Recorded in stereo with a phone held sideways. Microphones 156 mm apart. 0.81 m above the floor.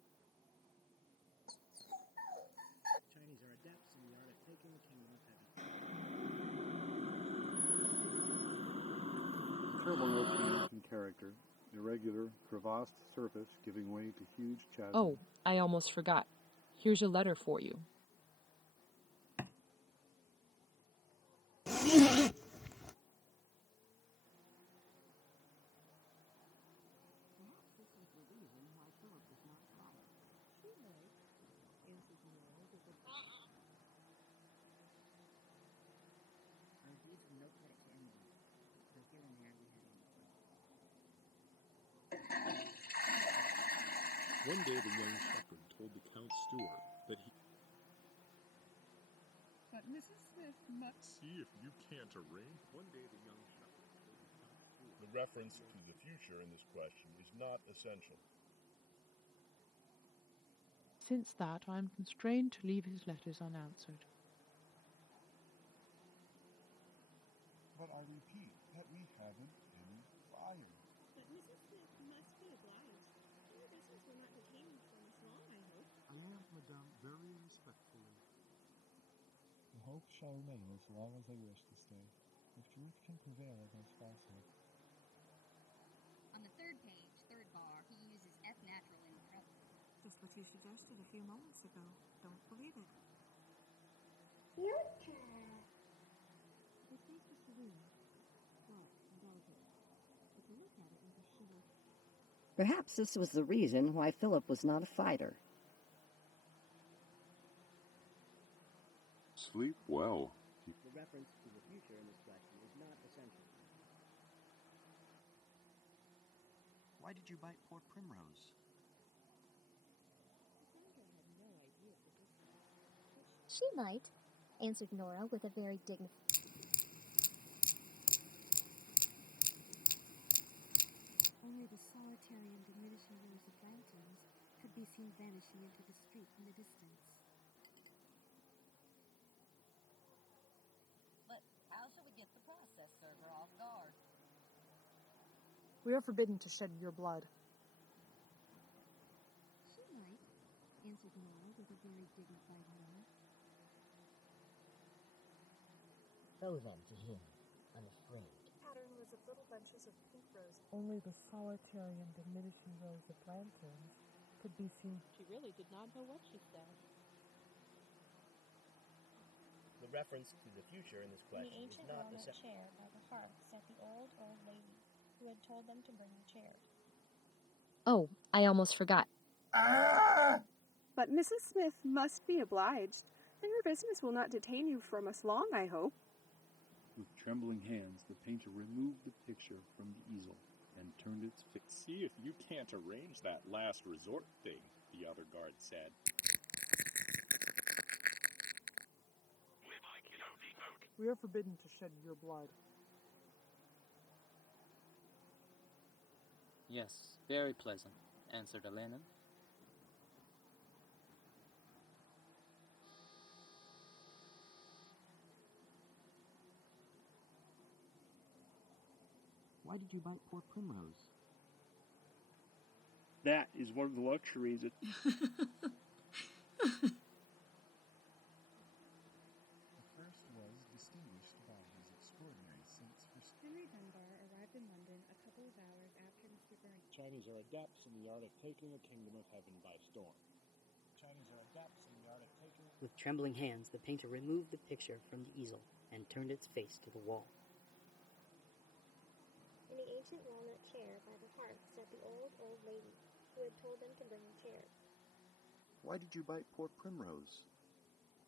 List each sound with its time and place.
1.5 s a dog barking: 75° right (ahead or behind)
3.1 s a man speaking: 70° right (ahead or behind)
5.6 s a siren: 50° right (ahead or behind); by 10.7 s 35° right (ahead or behind)
9.7 s a man speaking: 20° right (ahead or behind)
14.9 s a woman speaking: 35° right (ahead or behind)
19.4 s a drawer: 15° right (ahead or behind)
21.7 s a zipper: 5° right (ahead or behind)
27.4 s a woman speaking: 35° right (ahead or behind)
30.5 s a woman speaking: 45° right (ahead or behind)
33.0 s a cat meowing: 30° right (ahead or behind)
36.8 s a man speaking: 80° left
42.1 s a toilet flushing: 85° left
44.4 s a man speaking: 35° right (ahead or behind)
46.3 s a doorbell: 50° right (ahead or behind)
49.7 s a woman speaking: 85° left
51.0 s a man speaking: 5° right (ahead or behind)
52.7 s a man speaking: 10° left (ahead or behind)
55.0 s a man speaking: 65° right (ahead or behind)
61.0 s a woman speaking: 5° right (ahead or behind)
67.8 s a man speaking: 55° right (ahead or behind)
71.2 s a woman speaking: 50° left (ahead or behind)
76.1 s a man speaking: 25° right (ahead or behind)
79.7 s a man speaking: 50° right (ahead or behind)
86.3 s a woman speaking: 85° left
90.0 s a woman speaking: 15° left (ahead or behind)
94.6 s a child speaking: 70° left (ahead or behind)
96.9 s a woman speaking: 50° right (ahead or behind)
102.6 s a woman speaking: 60° left (ahead or behind)
109.4 s a man speaking: 30° left (ahead or behind)
110.8 s a man speaking: 85° right
117.0 s a man speaking: centre (ahead or behind)
120.6 s a woman speaking: 45° right (ahead or behind)
123.5 s a woman speaking: 30° right (ahead or behind)
126.3 s dripping: 80° left
131.4 s a woman speaking: 70° left (ahead or behind)
137.6 s a clink: 30° right (ahead or behind)
141.3 s a woman speaking: 35° right (ahead or behind)
145.8 s a woman speaking: 25° right (ahead or behind)
149.7 s a woman speaking: 70° left (ahead or behind)
156.4 s a man speaking: 35° left (ahead or behind)
158.6 s a woman speaking: 20° left (ahead or behind)
160.7 s a woman speaking: 15° right (ahead or behind)
165.1 s a woman speaking: 10° left (ahead or behind)
169.8 s a man speaking: 70° right (ahead or behind)
171.3 s a woman speaking: 45° right (ahead or behind)
177.9 s a woman speaking: 30° left (ahead or behind)
179.5 s a shout: 25° right (ahead or behind)
181.0 s a woman speaking: 15° right (ahead or behind)
187.0 s a man speaking: 55° right (ahead or behind)
191.7 s a man speaking: 55° right (ahead or behind)
196.1 s crushing: 70° right (ahead or behind)
199.6 s whispering: 10° right (ahead or behind)
201.0 s a woman speaking: 15° left (ahead or behind)
206.7 s a man speaking: 30° left (ahead or behind)
212.8 s a trumpet: 30° left (ahead or behind)
219.6 s a man speaking: 35° right (ahead or behind)
223.2 s a man speaking: 60° left (ahead or behind)
224.8 s a giggle: 5° left (ahead or behind)
229.8 s a man speaking: 70° left (ahead or behind)
233.4 s a woman speaking: 85° right
236.9 s a man speaking: 40° right (ahead or behind)
241.0 s a man speaking: 40° left (ahead or behind)
242.8 s a man speaking: 60° left (ahead or behind)
249.7 s a woman speaking: 60° right (ahead or behind)
255.8 s a man speaking: 25° left (ahead or behind)